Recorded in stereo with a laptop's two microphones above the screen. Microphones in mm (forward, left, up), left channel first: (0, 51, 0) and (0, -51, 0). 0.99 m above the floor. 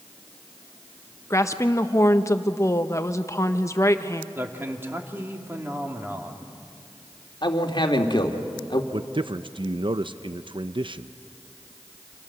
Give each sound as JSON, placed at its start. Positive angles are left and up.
{"t": 1.3, "sound": "a woman speaking", "side_deg": 30, "distance_m": 1.2}
{"t": 4.3, "sound": "a man speaking", "side_deg": -20, "distance_m": 2.5}
{"t": 7.4, "sound": "a man speaking", "side_deg": 50, "distance_m": 2.0}
{"t": 8.9, "sound": "a man speaking", "side_deg": -55, "distance_m": 0.6}